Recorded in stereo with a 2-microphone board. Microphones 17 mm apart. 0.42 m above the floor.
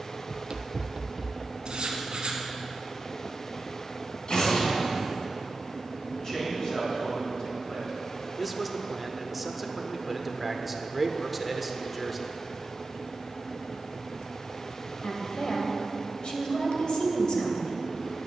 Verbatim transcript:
Change is how plumbing will take place. This was the plan and subsequently put into practice in the Great Works at Edison, New Jersey. At the fair, she was glad to be seeing somebody.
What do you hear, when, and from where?
0.3 s running footsteps: 65° right (ahead or behind), 0.9 m; by 1.6 s 5° right (ahead or behind), 1.1 m
1.6 s writing: 55° right (ahead or behind), 1.8 m
4.3 s an explosion: 45° left (ahead or behind), 1.7 m
6.2 s a man speaking: 40° left (ahead or behind), 3.5 m
8.4 s a man speaking: 5° right (ahead or behind), 0.7 m
15.0 s a woman speaking: 55° left (ahead or behind), 1.9 m